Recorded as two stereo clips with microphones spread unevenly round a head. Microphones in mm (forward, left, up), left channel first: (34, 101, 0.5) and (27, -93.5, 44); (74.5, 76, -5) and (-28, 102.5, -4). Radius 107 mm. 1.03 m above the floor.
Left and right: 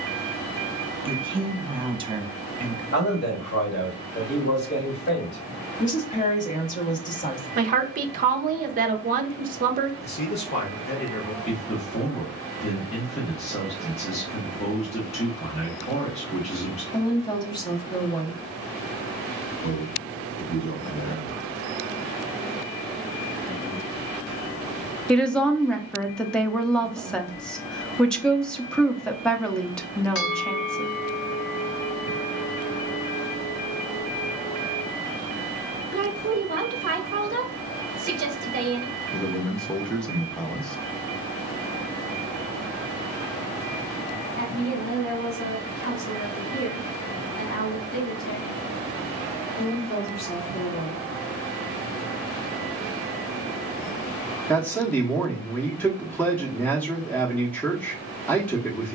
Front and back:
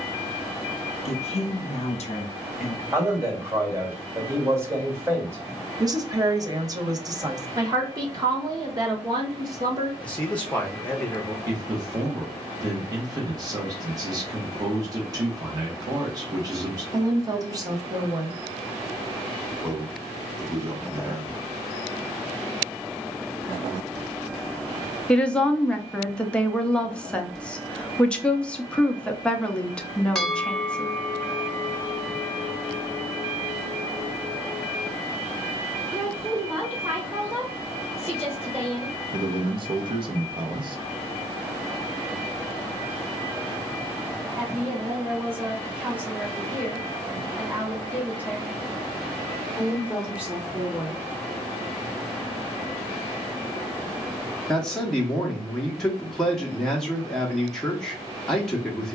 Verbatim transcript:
The king now turned, and Alan then cried out that he was getting faint. Missus Parry's answer was decisive. My heart beat calmly as that of one who slumbered. I see the spine head in her home. If the former, then infinite substance is composed of two finite parts, which is absurd. Ellen felt herself grow white. Oh, if you don't care. It is on record that they were love sets, which goes to prove that Beverly took no chances. Not so wild if I crawled up, suggested Diana. For the women soldiers in the palace? At Vienna, there was a counselor of the year, an Alan dignitary. Ellen felt herself go away. That Sunday morning, when you took the pledge at Nazareth Avenue Church, I took it with you.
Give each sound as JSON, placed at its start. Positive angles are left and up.
{"t": 1.1, "sound": "a woman speaking", "azimuth_deg": -20, "distance_m": 0.9}
{"t": 2.9, "sound": "a man speaking", "azimuth_deg": 105, "distance_m": 2.0}
{"t": 5.8, "sound": "a woman speaking", "azimuth_deg": 120, "distance_m": 0.9}
{"t": 7.6, "sound": "a woman speaking", "azimuth_deg": -140, "distance_m": 0.5}
{"t": 10.0, "sound": "a man speaking", "azimuth_deg": 60, "distance_m": 0.7}
{"t": 11.5, "sound": "a man speaking", "azimuth_deg": 120, "distance_m": 1.0}
{"t": 16.9, "sound": "a woman speaking", "azimuth_deg": 130, "distance_m": 0.8}
{"t": 19.6, "sound": "a man speaking", "azimuth_deg": 105, "distance_m": 1.8}
{"t": 25.1, "sound": "a woman speaking", "azimuth_deg": 45, "distance_m": 0.5}
{"t": 30.1, "sound": "a bell", "azimuth_deg": 70, "distance_m": 1.4}
{"t": 35.9, "sound": "a woman speaking", "azimuth_deg": -135, "distance_m": 0.9}
{"t": 39.1, "sound": "a man speaking", "azimuth_deg": 160, "distance_m": 0.6}
{"t": 44.4, "sound": "a woman speaking", "azimuth_deg": 95, "distance_m": 1.6}
{"t": 49.6, "sound": "a woman speaking", "azimuth_deg": 90, "distance_m": 1.2}
{"t": 54.5, "sound": "a man speaking", "azimuth_deg": 60, "distance_m": 0.7}